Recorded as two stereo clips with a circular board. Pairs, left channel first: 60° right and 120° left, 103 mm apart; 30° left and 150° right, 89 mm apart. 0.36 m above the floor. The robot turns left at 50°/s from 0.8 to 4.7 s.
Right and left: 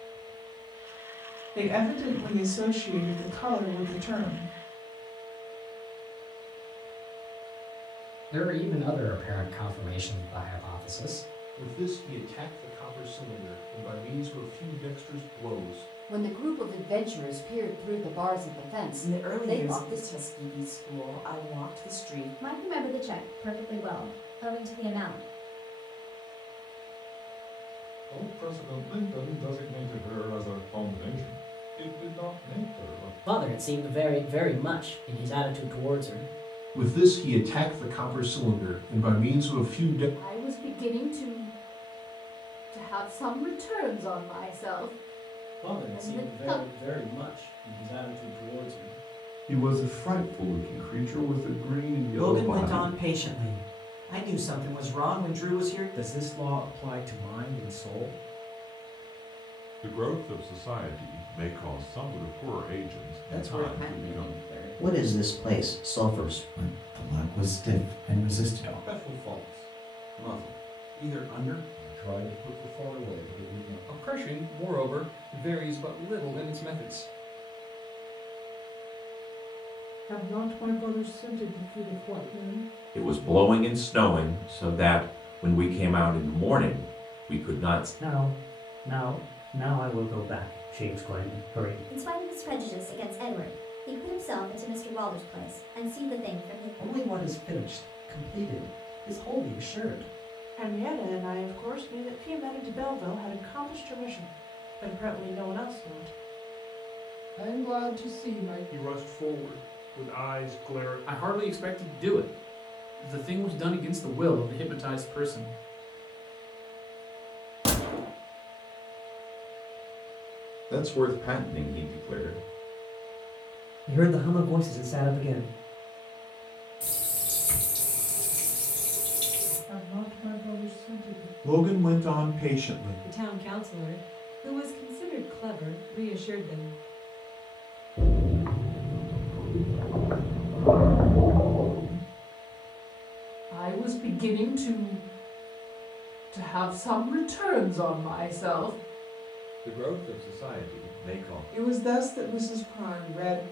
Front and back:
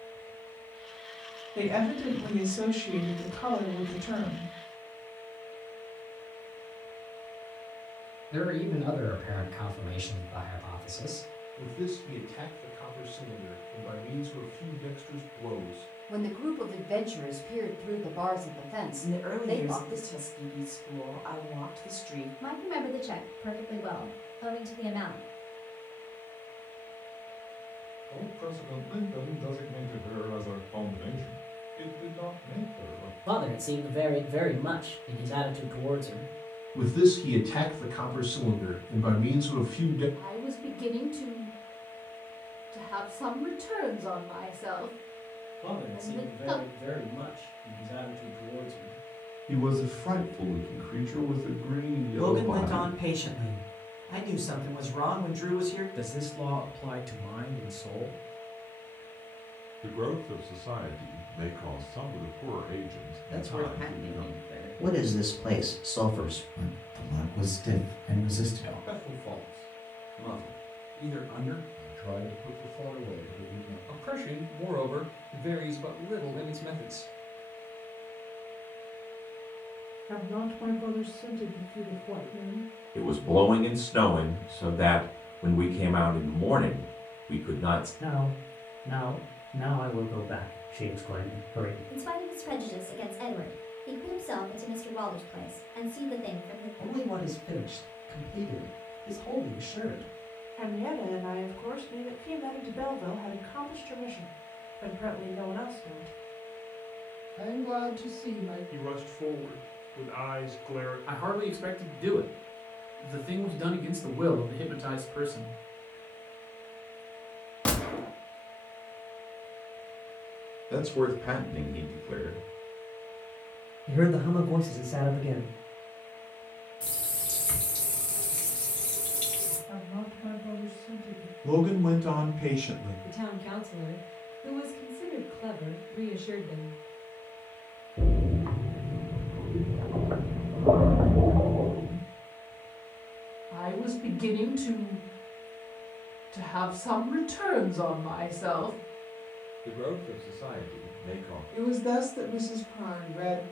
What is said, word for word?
They evidently associated the color with the term. There are even other apparent confirmations of the hypothesis. With this, he attacked the copper cylinder, and by means of a few dexterous blows. When the group of adventurers peered through the bars of the fence, in the early they years of the Tuskegee School, I walked the street. Mike remembered the check perfectly well, owing to the amount. Old President Lincoln designated her as a combination. It did not make her. Father had seemed to vary very much in his attitude towards her. With this, he attacked the copper cylinder, and by means of a few de- I was beginning to... to have some returns on myself. Father had seemed to vary very much in his attitude towards her. He was a frightful-looking creature with a green yellow Logan body. Went on patiently. I knew something was wrong when Drew was here. Does this law apply to mind and soul? The growth of society may cause some of the poorer agents That's where it happened. What is this place, Sulphur Spring? The lock was stiff and resisted all. Bethel Falls. Muffled. Either under. I tried to put the thought away, but it would not. Oppression, moreover, varies but little in its methods. Have not my brothers scented the feet of white men? It was blowing and snowing, so that when we came out in the morning, we could not. No, no, now I will go back, she exclaimed, hurrying. In spite of his prejudice against Edward, he put himself into Mister Waller's place and see the thing from his. Only what is finished, completed, is wholly assured. Henrietta and I, of course, knew that Fiametta de Belleville had accomplished her mission, but apparently no one else knew it. I am glad to see my. He rushed forward, with eyes glaring. I hardly expected to do it. The thing was done against the will of the hypnotized person. That's worth patenting, he declared. He heard the hum of voices and sat up again. Logan went on patiently. The town councilor, who was considered clever, reassured them. I was beginning to... to have some returns on myself. The growth of society may call. It was thus that Missus Prime read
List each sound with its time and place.
1.6 s a woman speaking: 170° right, 1.5 m; by 4.5 s 45° left, 1.5 m
8.3 s a man speaking: 35° right, 2 m
11.6 s a man speaking: 55° left, 1.0 m
16.1 s a woman speaking: 135° left, 1.2 m
19.0 s a woman speaking: 35° right, 1.1 m
22.4 s a woman speaking: 75° left, 1.8 m
28.1 s a man speaking: 25° right, 1.7 m
33.3 s a man speaking: 155° right, 1.1 m
36.8 s a man speaking: 55° left, 2.5 m
40.2 s a woman speaking: 90° right, 0.8 m
45.6 s a man speaking: 45° right, 1.6 m
49.5 s a man speaking: 65° right, 1.3 m
52.2 s a man speaking: 60° left, 2 m
56.0 s a man speaking: 125° left, 0.9 m
59.8 s a man speaking: 160° right, 1.1 m
63.3 s a man speaking: 50° right, 1.1 m
64.8 s a man speaking: 50° right, 1.2 m
66.6 s a man speaking: 55° left, 2 m
68.9 s a man speaking: 80° left, 1.1 m
71.8 s a man speaking: 120° left, 2 m
73.9 s a man speaking: straight behind, 1.0 m
80.1 s a woman speaking: 50° right, 0.9 m
83.0 s a man speaking: 35° left, 1.0 m
88.0 s a man speaking: 75° left, 0.9 m
91.9 s a woman speaking: 80° left, 1.0 m
96.8 s a man speaking: 55° left, 2.5 m
100.6 s a woman speaking: 60° left, 0.9 m
107.4 s a woman speaking: 85° right, 1.7 m
108.7 s a man speaking: 70° right, 0.9 m
111.1 s a man speaking: 160° right, 0.9 m
117.7 s a gunshot: 105° left, 0.6 m
120.7 s a man speaking: 50° right, 1.3 m
123.9 s a man speaking: 45° right, 1.9 m
126.8 s a running tap: 105° left, 1.2 m
129.7 s a woman speaking: 70° left, 2 m
131.4 s a man speaking: 145° left, 0.9 m
133.0 s a woman speaking: 30° left, 1.2 m
138.0 s a splash: 130° right, 0.6 m
143.5 s a woman speaking: 30° right, 1.5 m
149.7 s a man speaking: 60° left, 1.2 m
151.5 s a woman speaking: 45° left, 1.8 m